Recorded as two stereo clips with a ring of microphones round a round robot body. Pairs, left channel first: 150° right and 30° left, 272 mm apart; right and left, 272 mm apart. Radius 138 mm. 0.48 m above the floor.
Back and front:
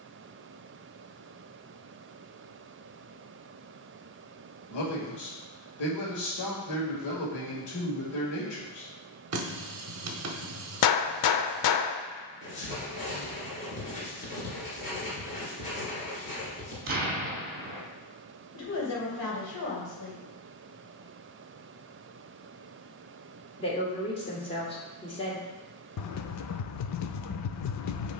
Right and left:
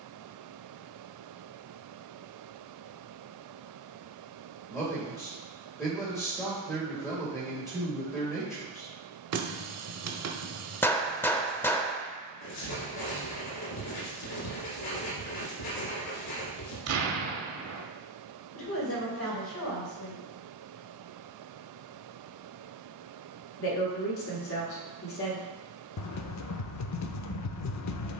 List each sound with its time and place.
4.7 s a man speaking: straight behind, 1.7 m
9.3 s a running tap: 65° left, 0.9 m
10.8 s a gunshot: 175° right, 0.6 m
12.4 s writing: 85° right, 2.5 m
16.9 s an explosion: 80° left, 1.4 m
18.5 s a woman speaking: 120° right, 2.5 m
23.6 s a woman speaking: 85° right, 1.8 m
26.0 s a rattle: 120° right, 0.5 m